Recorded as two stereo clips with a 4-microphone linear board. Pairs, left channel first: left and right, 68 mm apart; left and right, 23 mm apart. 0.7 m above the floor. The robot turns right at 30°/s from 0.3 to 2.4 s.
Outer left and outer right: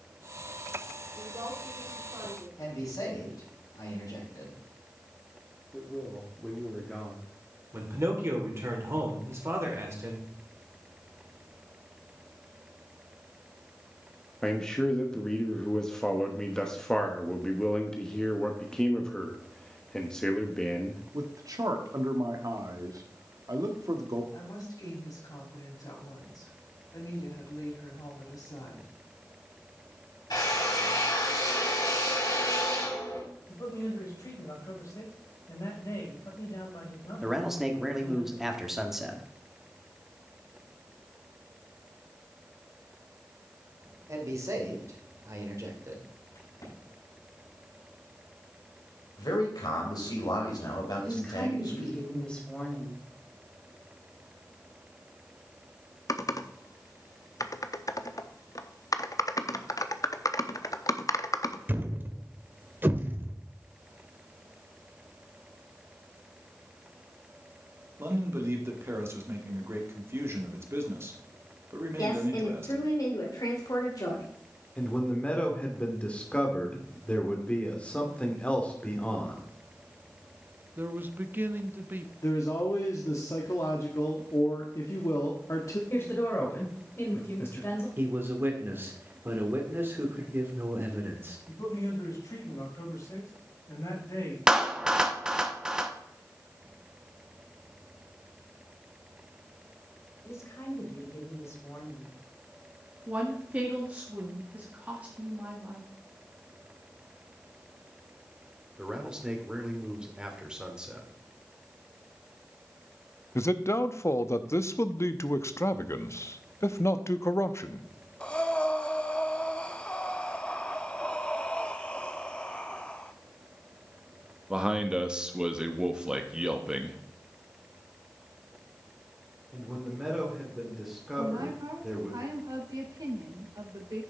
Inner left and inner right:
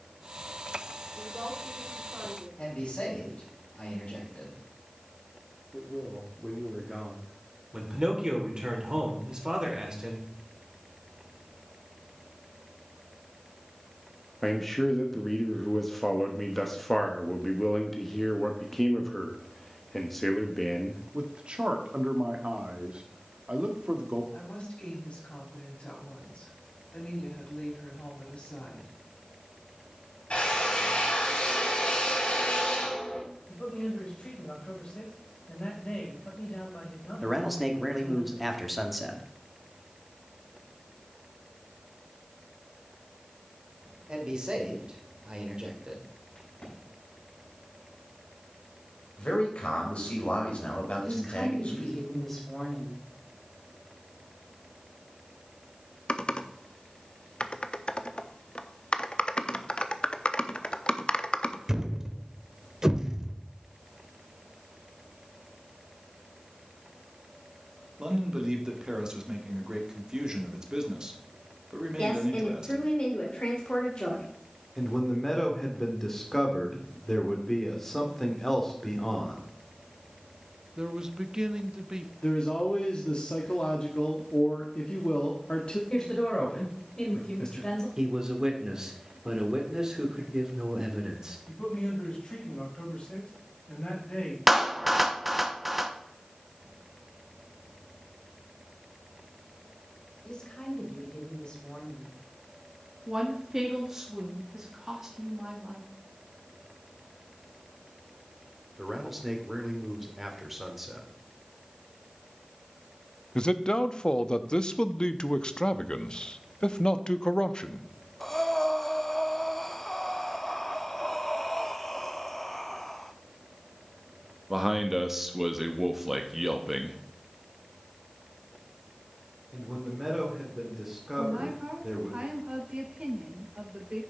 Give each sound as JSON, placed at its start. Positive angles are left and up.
{"t": 1.1, "sound": "a woman speaking", "azimuth_deg": -85, "distance_m": 3.0}
{"t": 2.6, "sound": "a man speaking", "side_deg": 70, "distance_m": 5.0}
{"t": 5.7, "sound": "a man speaking", "side_deg": 0, "distance_m": 1.7}
{"t": 7.7, "sound": "a man speaking", "side_deg": -40, "distance_m": 3.0}
{"t": 14.4, "sound": "a man speaking", "side_deg": 10, "distance_m": 1.1}
{"t": 21.1, "sound": "a man speaking", "side_deg": -60, "distance_m": 1.5}
{"t": 24.3, "sound": "a woman speaking", "side_deg": 65, "distance_m": 5.0}
{"t": 30.3, "sound": "a drill", "side_deg": 80, "distance_m": 5.0}
{"t": 33.5, "sound": "a man speaking", "side_deg": 55, "distance_m": 4.5}
{"t": 37.2, "sound": "a man speaking", "side_deg": -5, "distance_m": 1.5}
{"t": 44.1, "sound": "a man speaking", "side_deg": -50, "distance_m": 2.5}
{"t": 46.4, "sound": "a crack", "side_deg": 50, "distance_m": 5.5}
{"t": 49.2, "sound": "a man speaking", "side_deg": 75, "distance_m": 3.5}
{"t": 51.0, "sound": "a woman speaking", "side_deg": 15, "distance_m": 3.0}
{"t": 56.1, "sound": "typing on a keyboard", "side_deg": 55, "distance_m": 0.6}
{"t": 61.7, "sound": "a thud", "side_deg": -30, "distance_m": 1.0}
{"t": 68.0, "sound": "a man speaking", "side_deg": -40, "distance_m": 1.8}
{"t": 72.0, "sound": "a woman speaking", "side_deg": 60, "distance_m": 2.0}
{"t": 74.8, "sound": "a man speaking", "side_deg": 20, "distance_m": 2.0}
{"t": 80.8, "sound": "a man speaking", "side_deg": -30, "distance_m": 0.7}
{"t": 82.2, "sound": "a man speaking", "side_deg": 50, "distance_m": 1.2}
{"t": 85.9, "sound": "a woman speaking", "side_deg": 35, "distance_m": 2.5}
{"t": 88.0, "sound": "a man speaking", "side_deg": -35, "distance_m": 2.0}
{"t": 91.5, "sound": "a man speaking", "side_deg": 60, "distance_m": 6.0}
{"t": 94.5, "sound": "a clap", "side_deg": -10, "distance_m": 0.9}
{"t": 100.2, "sound": "a woman speaking", "side_deg": 40, "distance_m": 3.0}
{"t": 103.1, "sound": "a woman speaking", "side_deg": -20, "distance_m": 1.5}
{"t": 108.8, "sound": "a man speaking", "side_deg": -10, "distance_m": 1.9}
{"t": 113.3, "sound": "a man speaking", "side_deg": 40, "distance_m": 0.6}
{"t": 118.2, "sound": "breathing", "side_deg": 15, "distance_m": 0.7}
{"t": 124.5, "sound": "a man speaking", "side_deg": -15, "distance_m": 1.0}
{"t": 129.5, "sound": "a man speaking", "side_deg": -5, "distance_m": 2.5}
{"t": 131.2, "sound": "a woman speaking", "side_deg": -70, "distance_m": 2.5}